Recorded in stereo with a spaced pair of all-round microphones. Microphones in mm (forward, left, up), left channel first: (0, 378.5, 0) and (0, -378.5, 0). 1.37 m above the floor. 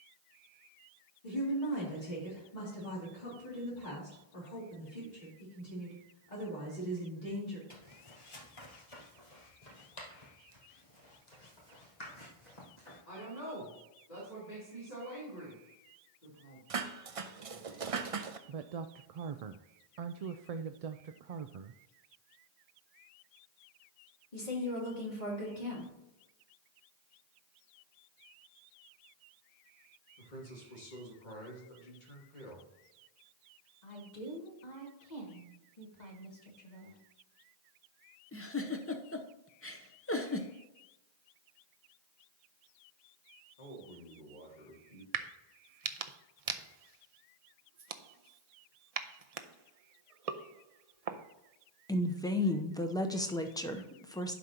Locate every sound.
1.2 s a woman speaking: 80° left, 3 m
7.7 s footsteps: 35° left (ahead or behind), 1.8 m; by 13.0 s 65° left (ahead or behind), 4 m
13.1 s a woman speaking: 70° left (ahead or behind), 3.5 m
16.7 s dishes clattering: 50° right (ahead or behind), 0.7 m
18.5 s a woman speaking: 55° right (ahead or behind), 0.5 m
24.3 s a woman speaking: 80° left, 3 m
30.2 s a man speaking: 80° left, 2.5 m
33.8 s a woman speaking: 65° left (ahead or behind), 2.5 m
38.3 s a giggle: 20° left (ahead or behind), 0.7 m
43.6 s a man speaking: 75° left (ahead or behind), 2.0 m
45.1 s a crack: 55° right (ahead or behind), 0.7 m
51.9 s a woman speaking: 5° left (ahead or behind), 0.7 m